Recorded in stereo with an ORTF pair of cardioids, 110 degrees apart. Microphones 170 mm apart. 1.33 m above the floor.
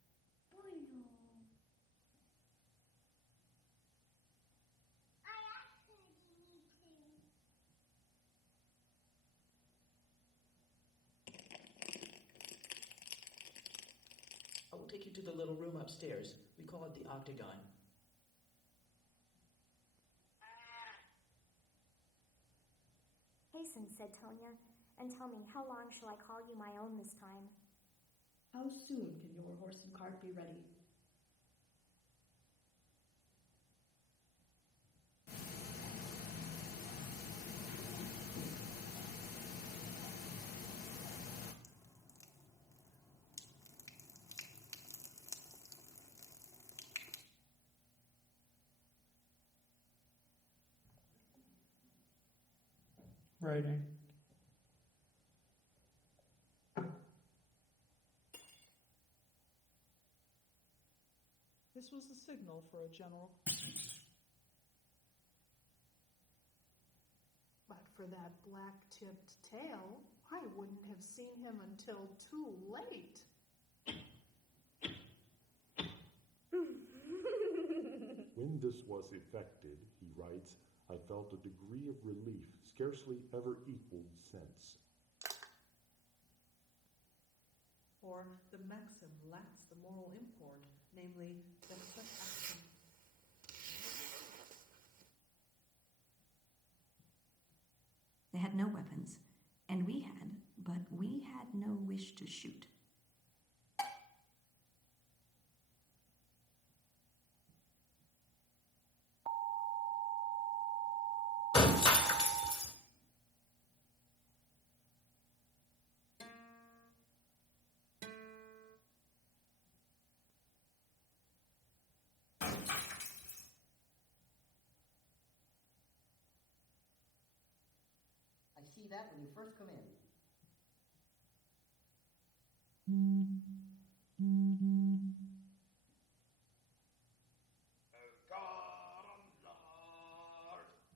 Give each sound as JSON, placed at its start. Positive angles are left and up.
{"t": 0.5, "sound": "a child speaking", "azimuth_deg": 25, "distance_m": 2.0}
{"t": 5.2, "sound": "a child speaking", "azimuth_deg": 70, "distance_m": 2.0}
{"t": 11.3, "sound": "crushing", "azimuth_deg": 65, "distance_m": 0.6}
{"t": 14.7, "sound": "a man speaking", "azimuth_deg": 30, "distance_m": 1.8}
{"t": 20.4, "sound": "a cat meowing", "azimuth_deg": 50, "distance_m": 1.6}
{"t": 23.5, "sound": "a woman speaking", "azimuth_deg": 15, "distance_m": 1.0}
{"t": 28.5, "sound": "a woman speaking", "azimuth_deg": 65, "distance_m": 2.0}
{"t": 35.3, "sound": "ticking", "azimuth_deg": 65, "distance_m": 1.2}
{"t": 41.6, "sound": "dripping", "azimuth_deg": 15, "distance_m": 0.9}
{"t": 50.9, "sound": "writing", "azimuth_deg": 5, "distance_m": 1.2}
{"t": 56.8, "sound": "knocking", "azimuth_deg": 70, "distance_m": 1.3}
{"t": 58.3, "sound": "cutlery clinking", "azimuth_deg": 50, "distance_m": 1.7}
{"t": 61.8, "sound": "a woman speaking", "azimuth_deg": 45, "distance_m": 0.8}
{"t": 63.5, "sound": "a clunk", "azimuth_deg": 15, "distance_m": 1.4}
{"t": 67.7, "sound": "a woman speaking", "azimuth_deg": 20, "distance_m": 1.2}
{"t": 73.9, "sound": "a whoosh", "azimuth_deg": 50, "distance_m": 1.4}
{"t": 76.5, "sound": "laughter", "azimuth_deg": -15, "distance_m": 0.9}
{"t": 78.4, "sound": "a man speaking", "azimuth_deg": -40, "distance_m": 0.7}
{"t": 85.2, "sound": "crushing", "azimuth_deg": -20, "distance_m": 0.6}
{"t": 88.0, "sound": "a woman speaking", "azimuth_deg": 70, "distance_m": 1.9}
{"t": 91.6, "sound": "a zipper", "azimuth_deg": -55, "distance_m": 0.7}
{"t": 98.3, "sound": "a woman speaking", "azimuth_deg": 0, "distance_m": 1.2}
{"t": 103.8, "sound": "dishes clattering", "azimuth_deg": 15, "distance_m": 1.5}
{"t": 109.3, "sound": "an alarm", "azimuth_deg": -35, "distance_m": 0.5}
{"t": 111.5, "sound": "breaking glass", "azimuth_deg": 35, "distance_m": 1.9}
{"t": 116.2, "sound": "a guitar", "azimuth_deg": 25, "distance_m": 1.6}
{"t": 118.0, "sound": "a guitar", "azimuth_deg": -55, "distance_m": 0.7}
{"t": 122.4, "sound": "breaking glass", "azimuth_deg": 70, "distance_m": 2.0}
{"t": 128.6, "sound": "a man speaking", "azimuth_deg": 25, "distance_m": 2.0}
{"t": 132.9, "sound": "a phone buzzing", "azimuth_deg": -45, "distance_m": 0.6}
{"t": 137.9, "sound": "singing", "azimuth_deg": 65, "distance_m": 1.9}